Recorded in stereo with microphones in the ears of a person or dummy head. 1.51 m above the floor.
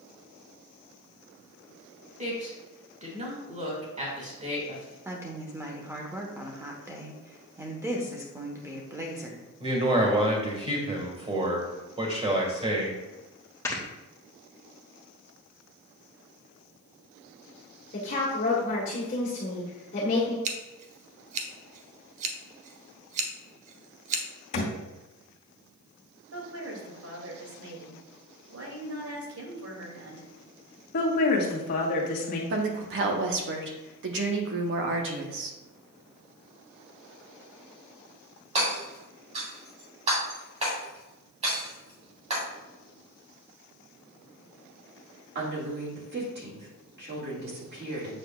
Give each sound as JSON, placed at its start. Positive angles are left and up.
{"t": 2.2, "sound": "a man speaking", "side_deg": -35, "distance_m": 2.5}
{"t": 5.0, "sound": "a woman speaking", "side_deg": -10, "distance_m": 1.2}
{"t": 9.6, "sound": "a man speaking", "side_deg": -25, "distance_m": 1.9}
{"t": 13.7, "sound": "snoring", "side_deg": 15, "distance_m": 1.2}
{"t": 17.9, "sound": "a woman speaking", "side_deg": 40, "distance_m": 1.5}
{"t": 20.4, "sound": "scissors", "side_deg": -40, "distance_m": 0.9}
{"t": 24.5, "sound": "a thud", "side_deg": 45, "distance_m": 2.0}
{"t": 26.3, "sound": "a woman speaking", "side_deg": -90, "distance_m": 2.5}
{"t": 30.9, "sound": "a woman speaking", "side_deg": 60, "distance_m": 1.4}
{"t": 32.5, "sound": "a woman speaking", "side_deg": -60, "distance_m": 1.2}
{"t": 38.5, "sound": "hammering", "side_deg": -30, "distance_m": 3.5}
{"t": 45.4, "sound": "a woman speaking", "side_deg": -50, "distance_m": 2.0}